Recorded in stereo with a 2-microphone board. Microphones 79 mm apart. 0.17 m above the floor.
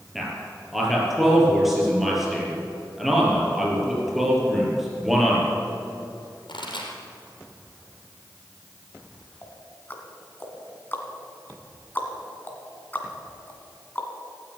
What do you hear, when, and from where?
0.1 s a man speaking: 5° right (ahead or behind), 4.5 m
6.5 s a pop: 75° left (ahead or behind), 3.5 m
9.4 s ticking: 25° left (ahead or behind), 2.0 m